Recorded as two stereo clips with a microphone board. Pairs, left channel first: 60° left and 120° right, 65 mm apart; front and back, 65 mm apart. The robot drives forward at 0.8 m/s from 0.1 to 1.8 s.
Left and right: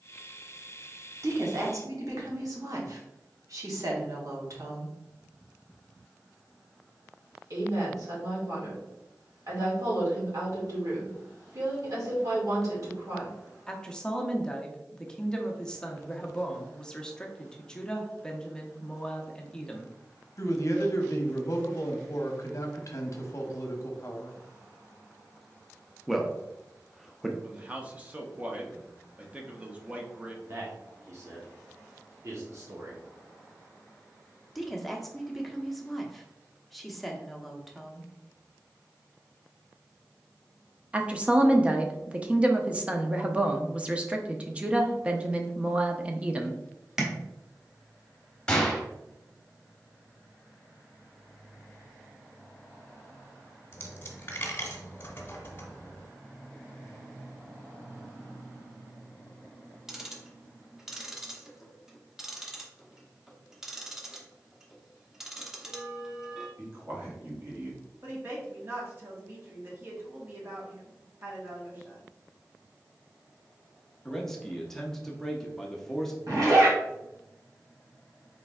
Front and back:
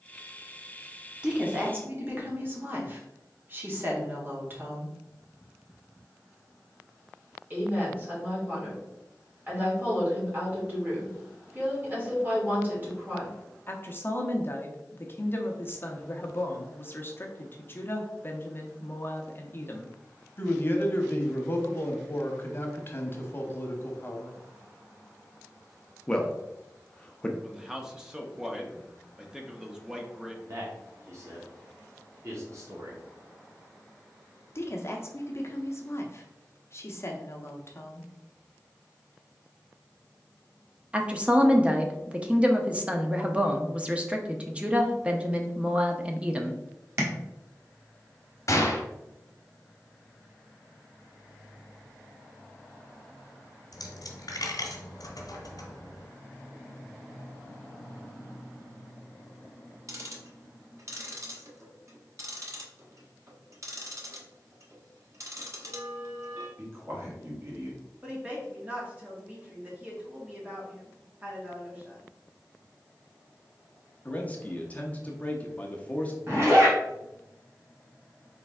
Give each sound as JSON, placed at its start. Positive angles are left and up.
{"t": 1.2, "sound": "a woman speaking", "azimuth_deg": -110, "distance_m": 1.2}
{"t": 7.5, "sound": "a woman speaking", "azimuth_deg": -125, "distance_m": 2.5}
{"t": 13.7, "sound": "a woman speaking", "azimuth_deg": -10, "distance_m": 0.7}
{"t": 20.4, "sound": "a man speaking", "azimuth_deg": 40, "distance_m": 0.8}
{"t": 26.1, "sound": "a man speaking", "azimuth_deg": -40, "distance_m": 0.5}
{"t": 27.4, "sound": "a man speaking", "azimuth_deg": -115, "distance_m": 0.7}
{"t": 30.4, "sound": "a man speaking", "azimuth_deg": -155, "distance_m": 1.0}
{"t": 34.5, "sound": "a woman speaking", "azimuth_deg": -30, "distance_m": 0.9}
{"t": 40.9, "sound": "a woman speaking", "azimuth_deg": -150, "distance_m": 0.5}
{"t": 47.0, "sound": "tapping", "azimuth_deg": 160, "distance_m": 1.3}
{"t": 48.5, "sound": "a gunshot", "azimuth_deg": -15, "distance_m": 1.2}
{"t": 53.7, "sound": "a dropped coin", "azimuth_deg": 10, "distance_m": 1.1}
{"t": 59.9, "sound": "ticking", "azimuth_deg": 160, "distance_m": 0.9}
{"t": 66.6, "sound": "a man speaking", "azimuth_deg": -160, "distance_m": 1.5}
{"t": 68.0, "sound": "a woman speaking", "azimuth_deg": -130, "distance_m": 1.3}
{"t": 74.0, "sound": "a man speaking", "azimuth_deg": -15, "distance_m": 0.8}
{"t": 76.3, "sound": "a zipper", "azimuth_deg": -135, "distance_m": 2.0}